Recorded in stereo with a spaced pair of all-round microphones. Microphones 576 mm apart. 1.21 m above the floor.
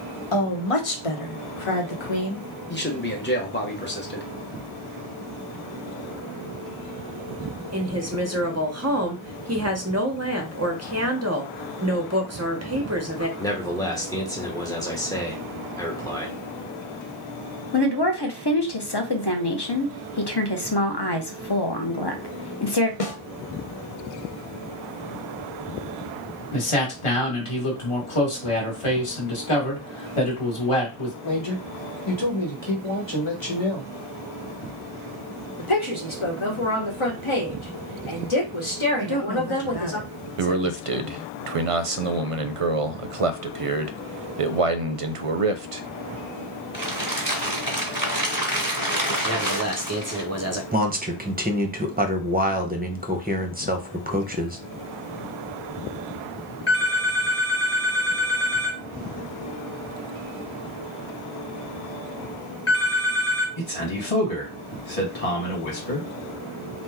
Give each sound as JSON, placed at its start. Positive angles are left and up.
{"t": 0.3, "sound": "a woman speaking", "side_deg": 55, "distance_m": 0.8}
{"t": 2.7, "sound": "a man speaking", "side_deg": 20, "distance_m": 0.9}
{"t": 7.7, "sound": "a woman speaking", "side_deg": -25, "distance_m": 0.7}
{"t": 13.4, "sound": "a man speaking", "side_deg": 5, "distance_m": 1.0}
{"t": 17.7, "sound": "a woman speaking", "side_deg": 45, "distance_m": 0.8}
{"t": 23.0, "sound": "a snare drum", "side_deg": 70, "distance_m": 0.6}
{"t": 26.5, "sound": "a man speaking", "side_deg": 60, "distance_m": 1.5}
{"t": 31.2, "sound": "a man speaking", "side_deg": 50, "distance_m": 1.4}
{"t": 35.6, "sound": "a woman speaking", "side_deg": 55, "distance_m": 1.1}
{"t": 39.0, "sound": "a woman speaking", "side_deg": 40, "distance_m": 0.8}
{"t": 40.4, "sound": "a man speaking", "side_deg": -70, "distance_m": 0.5}
{"t": 46.7, "sound": "crumpling", "side_deg": 40, "distance_m": 1.8}
{"t": 49.2, "sound": "a man speaking", "side_deg": -25, "distance_m": 0.9}
{"t": 50.7, "sound": "a man speaking", "side_deg": -15, "distance_m": 0.7}
{"t": 56.7, "sound": "a phone ringing", "side_deg": 25, "distance_m": 1.4}
{"t": 63.6, "sound": "a man speaking", "side_deg": 70, "distance_m": 1.3}